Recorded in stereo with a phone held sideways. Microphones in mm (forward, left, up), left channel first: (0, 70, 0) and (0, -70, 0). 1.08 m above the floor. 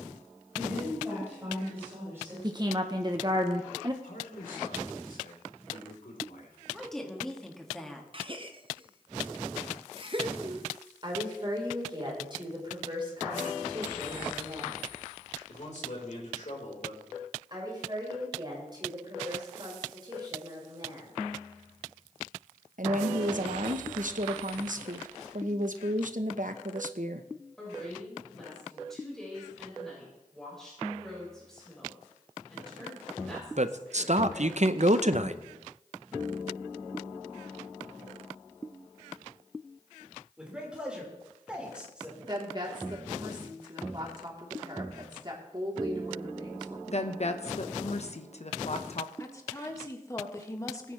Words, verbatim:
He did in fact find his father's sister. He came up into the garden and... Why didn't we think of that? I refer you again to the perverse constitution of man. It once led me into trouble, but... I refer you again to the perverse constitution of man. And when he was unarmed, he stood upon his feet, for he was bruised in the back with a spear. A rain lasting two days and a night washed the roads of snow and turned the fastest. But stop, you can't go tonight. With great pleasure. Thanks. Then Beth slipped from her seat to the flat top of the car and stepped boldly to where the reins were. Then Beth slipped from her seat to the flat top. At times he thought that he must be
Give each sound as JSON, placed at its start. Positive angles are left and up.
{"t": 0.6, "sound": "a woman speaking", "side_deg": -10, "distance_m": 6.5}
{"t": 2.4, "sound": "a woman speaking", "side_deg": -30, "distance_m": 0.8}
{"t": 4.0, "sound": "a man speaking", "side_deg": 80, "distance_m": 3.5}
{"t": 6.7, "sound": "a woman speaking", "side_deg": 5, "distance_m": 1.9}
{"t": 8.1, "sound": "a gasp", "side_deg": -40, "distance_m": 0.7}
{"t": 11.0, "sound": "a woman speaking", "side_deg": -35, "distance_m": 4.0}
{"t": 15.5, "sound": "a man speaking", "side_deg": 60, "distance_m": 4.5}
{"t": 17.5, "sound": "a woman speaking", "side_deg": -30, "distance_m": 5.0}
{"t": 22.8, "sound": "a woman speaking", "side_deg": -70, "distance_m": 0.9}
{"t": 27.6, "sound": "a woman speaking", "side_deg": 5, "distance_m": 4.5}
{"t": 33.6, "sound": "a man speaking", "side_deg": -55, "distance_m": 0.7}
{"t": 40.4, "sound": "a man speaking", "side_deg": -5, "distance_m": 4.5}
{"t": 42.2, "sound": "a woman speaking", "side_deg": -35, "distance_m": 3.0}
{"t": 46.9, "sound": "a woman speaking", "side_deg": 50, "distance_m": 1.0}
{"t": 49.2, "sound": "a woman speaking", "side_deg": 20, "distance_m": 1.7}